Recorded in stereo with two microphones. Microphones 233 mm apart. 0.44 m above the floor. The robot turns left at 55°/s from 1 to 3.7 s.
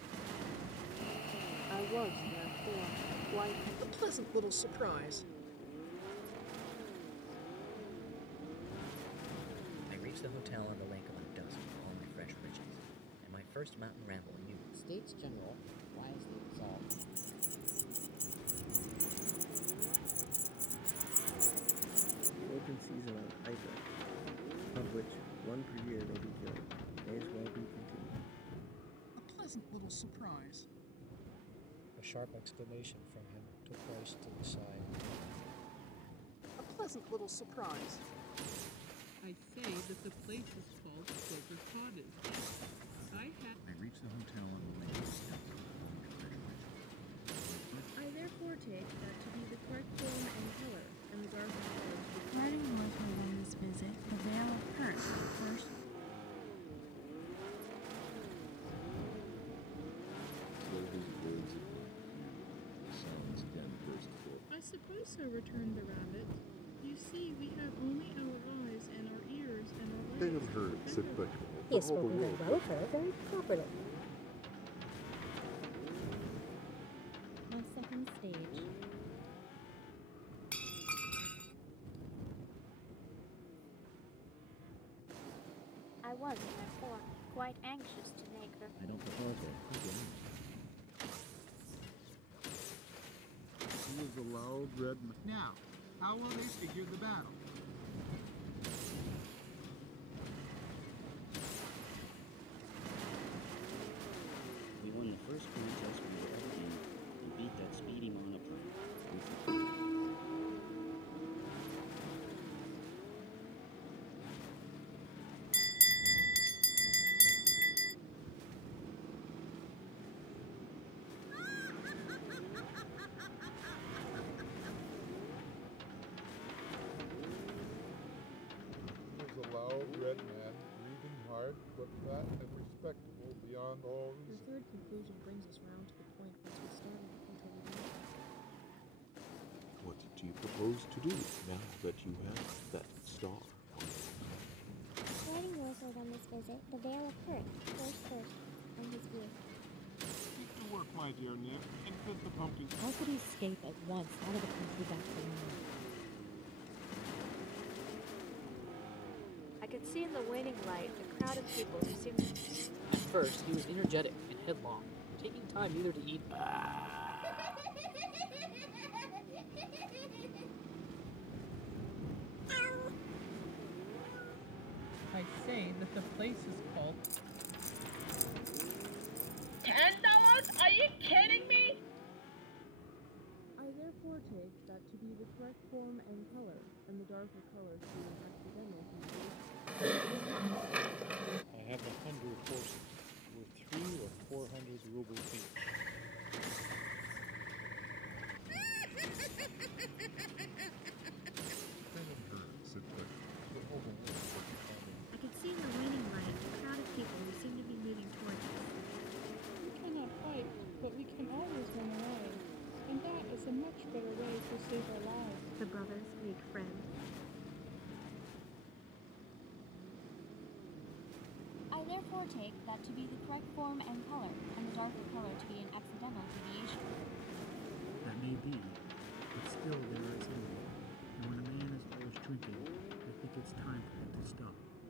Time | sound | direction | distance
1.7 | a woman speaking | centre (ahead or behind) | ?
3.8 | a woman speaking | 55° right (ahead or behind) | ?
9.9 | a man speaking | 50° right (ahead or behind) | ?
14.7 | a man speaking | 35° left (ahead or behind) | ?
16.9 | keys jangling | 10° left (ahead or behind) | ?
22.4 | a man speaking | 10° left (ahead or behind) | ?
29.2 | a woman speaking | 50° left (ahead or behind) | ?
32.0 | a man speaking | 35° right (ahead or behind) | ?
36.6 | a woman speaking | 15° left (ahead or behind) | ?
39.2 | a woman speaking | 40° right (ahead or behind) | ?
43.6 | a man speaking | 65° left (ahead or behind) | ?
48.0 | a woman speaking | 40° right (ahead or behind) | ?
52.3 | a woman speaking | 55° left (ahead or behind) | ?
54.8 | a whoosh | 75° right (ahead or behind) | ?
60.6 | a man speaking | 45° left (ahead or behind) | ?
64.5 | a woman speaking | 35° left (ahead or behind) | ?
70.2 | a man speaking | 10° left (ahead or behind) | ?
71.7 | a woman speaking | 20° left (ahead or behind) | ?
77.5 | a woman speaking | 45° right (ahead or behind) | ?
80.5 | dishes clattering | 5° left (ahead or behind) | ?
86.0 | a woman speaking | 5° left (ahead or behind) | ?
88.8 | a man speaking | 40° left (ahead or behind) | ?
93.9 | a man speaking | 20° left (ahead or behind) | ?
95.2 | a woman speaking | 75° right (ahead or behind) | ?
104.8 | a man speaking | 70° left (ahead or behind) | ?
109.5 | a piano | 20° left (ahead or behind) | ?
115.5 | a bell | 40° left (ahead or behind) | ?
121.3 | laughter | 80° right | ?
129.1 | a man speaking | 30° right (ahead or behind) | ?
134.3 | a woman speaking | 55° right (ahead or behind) | ?
139.8 | a man speaking | 30° left (ahead or behind) | ?
145.3 | a woman speaking | 35° left (ahead or behind) | ?
150.3 | a man speaking | 25° left (ahead or behind) | ?
152.8 | a woman speaking | 25° right (ahead or behind) | ?
159.6 | a woman speaking | 5° left (ahead or behind) | ?
161.2 | writing | 35° right (ahead or behind) | ?
162.9 | a man speaking | 25° right (ahead or behind) | ?
166.3 | laughter | 5° right (ahead or behind) | ?
172.5 | a cat meowing | 60° right (ahead or behind) | ?
175.1 | a woman speaking | 55° right (ahead or behind) | ?
177.0 | keys jangling | 10° left (ahead or behind) | ?
179.6 | a shout | 65° right (ahead or behind) | ?
183.6 | a woman speaking | 50° right (ahead or behind) | ?
189.7 | typing on a keyboard | 5° right (ahead or behind) | ?
191.5 | a man speaking | 30° right (ahead or behind) | ?
195.6 | a bird | 55° left (ahead or behind) | ?
198.5 | laughter | 35° left (ahead or behind) | ?
201.9 | a man speaking | 50° right (ahead or behind) | ?
205.1 | a woman speaking | 80° right | ?
209.6 | a woman speaking | 35° right (ahead or behind) | ?
215.6 | a woman speaking | centre (ahead or behind) | ?
221.7 | a woman speaking | 25° left (ahead or behind) | ?
228.0 | a man speaking | 70° left (ahead or behind) | ?